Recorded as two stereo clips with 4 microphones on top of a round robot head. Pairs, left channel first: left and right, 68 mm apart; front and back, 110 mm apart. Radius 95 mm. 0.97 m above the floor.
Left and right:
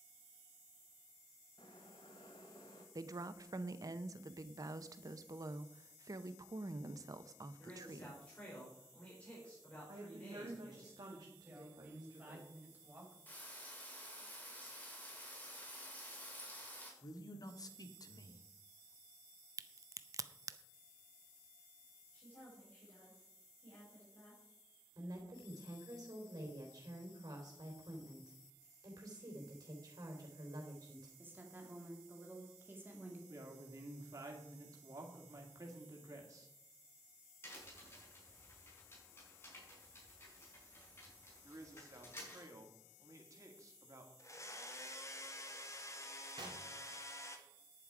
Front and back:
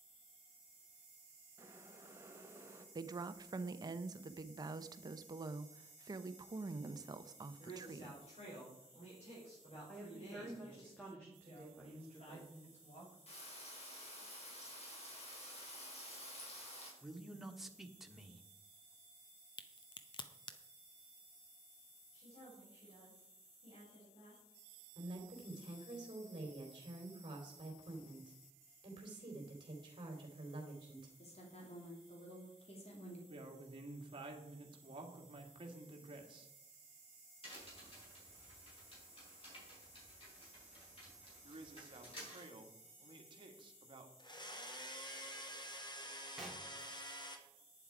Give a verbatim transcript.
They dropped from the ends of the big boughs to those below, fairly pouring themselves off the tree. The South Trail. Only it takes about I three days. I am very much astonished today by Mister Five minutes walk. Will you not speak to me? She tells me she does, he answered at last. I met the cantankerous old lady at Charing Cross by appointment, and proceeded to take charge of her luggage and just at that moment the little casement window. We are within five minutes' walk of my present address. There is the South Trail, only it takes about...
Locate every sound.
1.6 s boiling: 120° left, 0.9 m
3.0 s a woman speaking: 125° right, 0.7 m
7.6 s a man speaking: 20° left, 5 m
9.9 s a woman speaking: 80° right, 2 m
11.4 s a woman speaking: 25° right, 5 m
13.3 s frying: 25° left, 4 m
17.0 s a man speaking: 95° left, 1.6 m
19.6 s a crack: 50° right, 0.7 m
22.1 s a woman speaking: 25° left, 5.5 m
24.9 s a woman speaking: 125° right, 3.5 m
31.2 s a woman speaking: 30° right, 2.5 m
33.3 s a woman speaking: 130° right, 2 m
37.4 s a crack: 35° left, 5.5 m
41.4 s a man speaking: 135° right, 1.9 m
44.2 s a blender: 50° left, 1.8 m
46.4 s knocking: 90° right, 2.5 m